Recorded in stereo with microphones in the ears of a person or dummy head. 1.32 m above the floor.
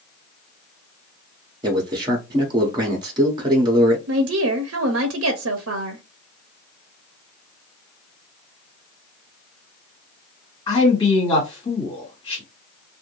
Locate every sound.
1.6 s a man speaking: 25° right (ahead or behind), 0.6 m
4.1 s a woman speaking: 75° right (ahead or behind), 0.5 m
10.7 s a man speaking: 20° left (ahead or behind), 1.7 m